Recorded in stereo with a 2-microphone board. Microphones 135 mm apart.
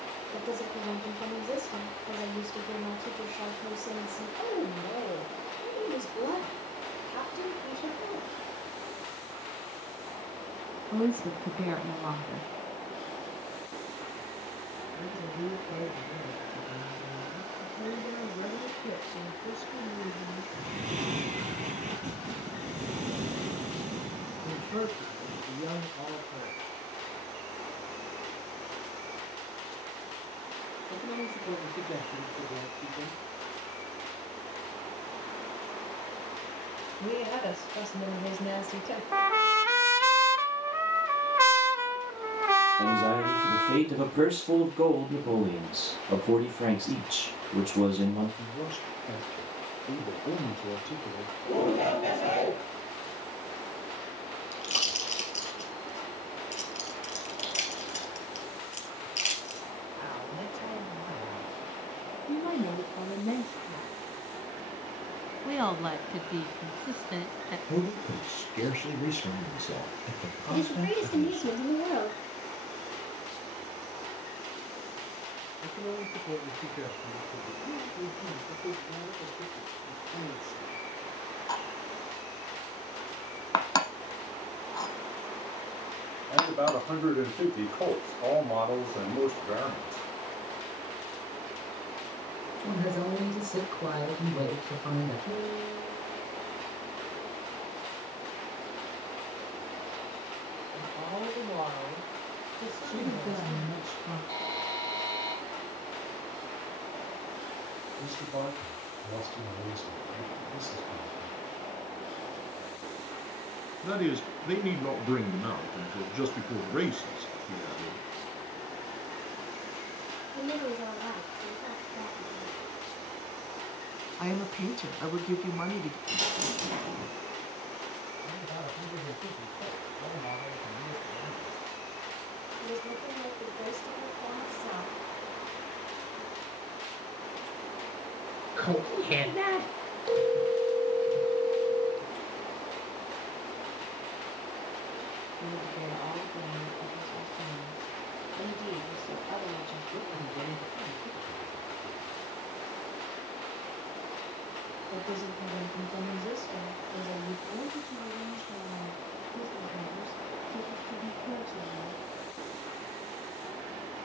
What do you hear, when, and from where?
0.3 s a woman speaking: 15° right (ahead or behind), 5.5 m
4.4 s a woman speaking: 75° left (ahead or behind), 4.5 m
10.9 s a woman speaking: 10° right (ahead or behind), 1.4 m
14.9 s a woman speaking: 55° right (ahead or behind), 2.5 m
17.6 s a woman speaking: 50° left (ahead or behind), 2.0 m
20.5 s breathing: 65° right (ahead or behind), 1.0 m
24.4 s a man speaking: 45° right (ahead or behind), 1.6 m
30.9 s a man speaking: 35° left (ahead or behind), 3.5 m
37.0 s a woman speaking: 65° left (ahead or behind), 4 m
39.1 s a trumpet: 20° right (ahead or behind), 0.6 m
42.8 s a man speaking: 50° right (ahead or behind), 5 m
48.4 s a man speaking: 65° left (ahead or behind), 4.5 m
51.5 s a shout: 60° left (ahead or behind), 3.5 m
54.5 s a pop: 60° left (ahead or behind), 2 m
60.0 s a man speaking: 55° right (ahead or behind), 6 m
62.3 s a woman speaking: 60° left (ahead or behind), 2.5 m
65.5 s a woman speaking: 10° right (ahead or behind), 1.0 m
67.7 s a man speaking: 65° left (ahead or behind), 3 m
70.5 s a woman speaking: 65° left (ahead or behind), 3.5 m
75.6 s a man speaking: 10° left (ahead or behind), 2.5 m
77.6 s a man speaking: 25° left (ahead or behind), 3 m
81.5 s cutlery clinking: 30° left (ahead or behind), 1.1 m
86.3 s a man speaking: 20° right (ahead or behind), 6 m
92.6 s a man speaking: 30° right (ahead or behind), 2 m
95.3 s a guitar: 50° right (ahead or behind), 5.5 m
100.7 s a woman speaking: 45° right (ahead or behind), 6 m
102.8 s a woman speaking: 25° right (ahead or behind), 2.0 m
104.3 s a buzzer: 25° left (ahead or behind), 2.5 m
108.0 s a man speaking: 60° right (ahead or behind), 5.5 m
113.8 s a man speaking: 5° right (ahead or behind), 2.5 m
120.3 s a woman speaking: 35° right (ahead or behind), 5 m
124.2 s a woman speaking: 5° left (ahead or behind), 1.5 m
126.1 s a dropped coin: 70° right (ahead or behind), 2.5 m
128.2 s a man speaking: 80° left, 5 m
132.6 s a woman speaking: 20° right (ahead or behind), 6.5 m
138.6 s laughter: 10° right (ahead or behind), 2.5 m
140.1 s a phone ringing: 35° right (ahead or behind), 1.5 m
145.4 s a woman speaking: 40° right (ahead or behind), 5 m
149.9 s a man speaking: 60° right (ahead or behind), 6 m
154.9 s a woman speaking: 50° right (ahead or behind), 6 m
157.4 s a woman speaking: 15° right (ahead or behind), 5.5 m